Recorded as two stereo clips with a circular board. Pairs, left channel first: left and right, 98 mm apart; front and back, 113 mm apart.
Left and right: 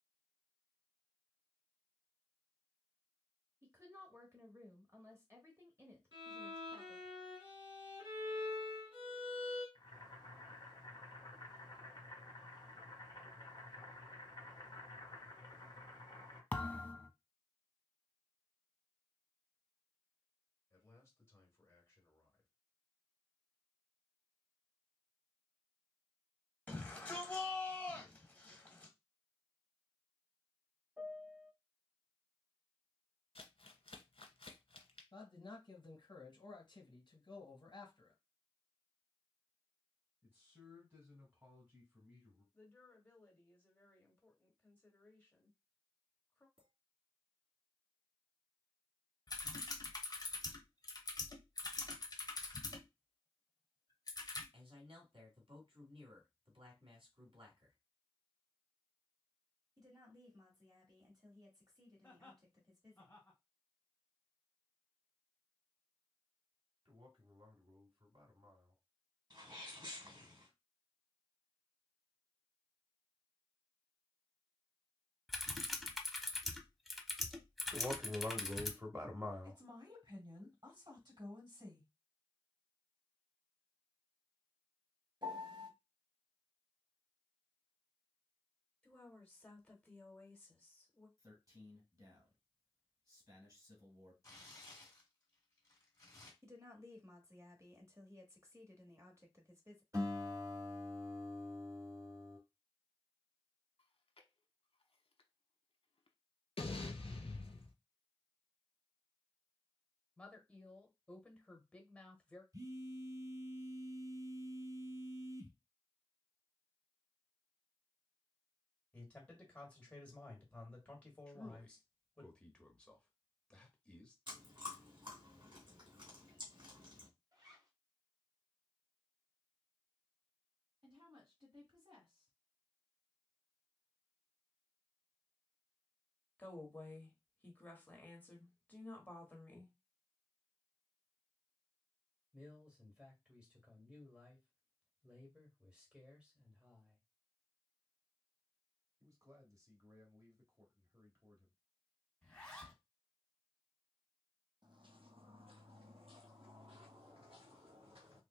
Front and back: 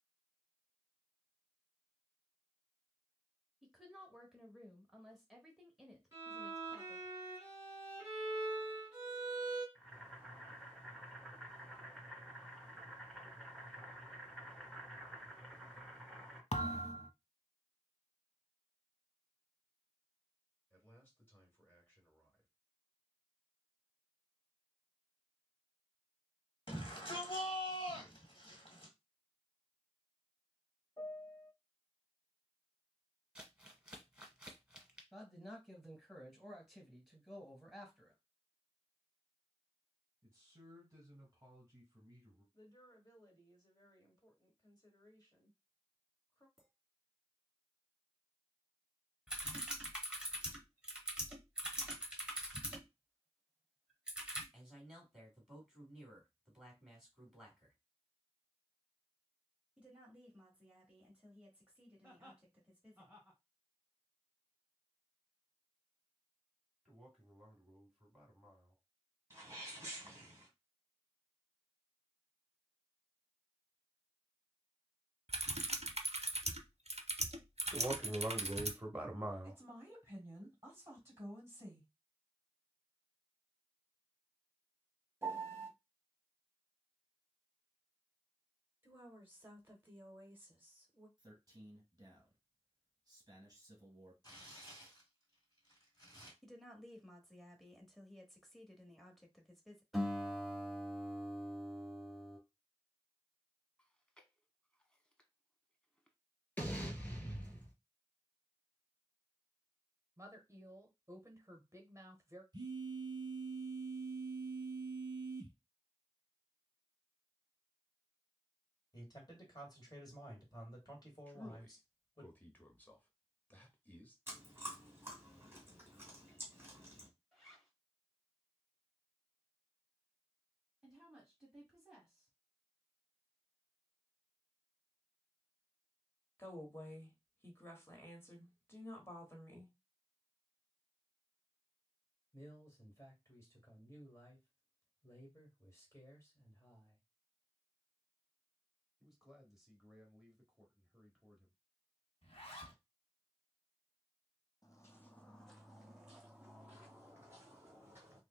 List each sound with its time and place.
3.6 s a woman speaking: 95° right, 0.9 m
6.1 s a violin: 120° right, 2 m
9.8 s boiling: 85° left, 2 m
16.5 s a thud: 15° left, 0.6 m
20.7 s a man speaking: 55° left, 1.7 m
26.7 s a shout: 20° left, 1.5 m
31.0 s a piano: 15° right, 0.7 m
33.4 s crumpling: 100° left, 0.9 m
35.1 s a man speaking: 85° left, 2 m
40.2 s a man speaking: 145° right, 1.7 m
42.5 s a woman speaking: 30° left, 1.6 m
46.6 s a clink: 90° right, 2 m
49.3 s typing on a keyboard: 100° left, 1.0 m
54.5 s a man speaking: 95° right, 2 m
59.8 s a woman speaking: 105° right, 1.5 m
62.0 s laughter: 125° left, 1.6 m
66.8 s a man speaking: 95° right, 2.5 m
69.3 s a sneeze: 125° right, 2.5 m
75.3 s typing on a keyboard: straight behind, 0.6 m
77.7 s a man speaking: 120° right, 1.0 m
79.4 s a woman speaking: 120° right, 2.5 m
85.2 s a piano: 120° right, 1.9 m
88.8 s a woman speaking: 150° left, 0.9 m
91.2 s a man speaking: 135° right, 2 m
94.2 s tearing paper: 40° left, 1.7 m
96.4 s a woman speaking: 90° right, 1.0 m
99.9 s a guitar: 90° right, 1.3 m
103.8 s chewing: 80° left, 0.7 m
106.6 s an explosion: 75° left, 1.1 m
110.2 s a woman speaking: 155° left, 0.9 m
112.5 s a phone buzzing: 140° right, 0.5 m
118.9 s a man speaking: 25° left, 1.7 m
121.3 s a man speaking: 35° left, 0.9 m
124.3 s chewing: 115° right, 2 m
127.3 s a zipper: 90° right, 1.8 m
130.8 s a woman speaking: 95° right, 1.5 m
136.4 s a woman speaking: 40° left, 1.1 m
142.3 s a man speaking: 20° right, 1.5 m
149.0 s a man speaking: 95° right, 1.2 m
152.2 s a zipper: 15° left, 1.3 m
154.6 s footsteps: 55° right, 0.7 m; by 158.2 s 115° right, 2 m